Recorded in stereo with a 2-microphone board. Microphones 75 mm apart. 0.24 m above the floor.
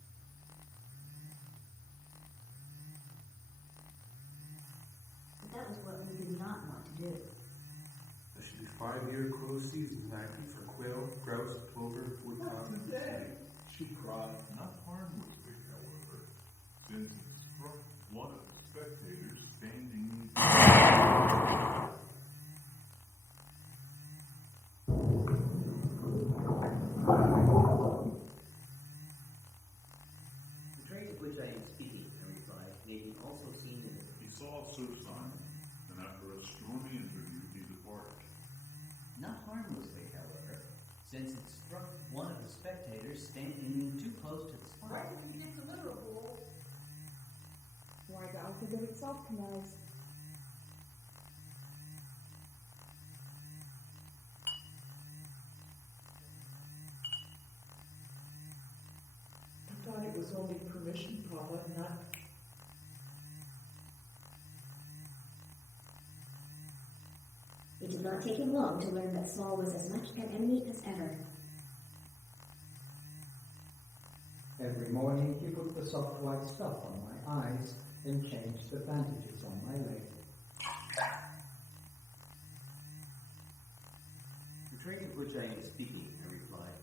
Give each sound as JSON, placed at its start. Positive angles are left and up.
{"t": 5.4, "sound": "a woman speaking", "side_deg": 5, "distance_m": 2.0}
{"t": 8.3, "sound": "a man speaking", "side_deg": -40, "distance_m": 1.9}
{"t": 12.4, "sound": "a man speaking", "side_deg": 50, "distance_m": 3.5}
{"t": 14.5, "sound": "a man speaking", "side_deg": -25, "distance_m": 1.5}
{"t": 20.4, "sound": "a whoosh", "side_deg": 30, "distance_m": 0.6}
{"t": 24.9, "sound": "a splash", "side_deg": 60, "distance_m": 1.2}
{"t": 30.8, "sound": "a man speaking", "side_deg": -40, "distance_m": 2.5}
{"t": 34.2, "sound": "a man speaking", "side_deg": 35, "distance_m": 3.0}
{"t": 39.2, "sound": "a man speaking", "side_deg": 5, "distance_m": 1.3}
{"t": 44.9, "sound": "a woman speaking", "side_deg": -55, "distance_m": 2.5}
{"t": 48.1, "sound": "a woman speaking", "side_deg": 45, "distance_m": 3.5}
{"t": 54.5, "sound": "a clink", "side_deg": 30, "distance_m": 0.6}
{"t": 59.7, "sound": "a woman speaking", "side_deg": -10, "distance_m": 4.5}
{"t": 62.1, "sound": "a finger snap", "side_deg": -20, "distance_m": 0.9}
{"t": 67.8, "sound": "a woman speaking", "side_deg": 30, "distance_m": 3.0}
{"t": 74.6, "sound": "a man speaking", "side_deg": -25, "distance_m": 4.5}
{"t": 80.6, "sound": "dripping", "side_deg": 35, "distance_m": 1.9}
{"t": 84.7, "sound": "a man speaking", "side_deg": -45, "distance_m": 1.5}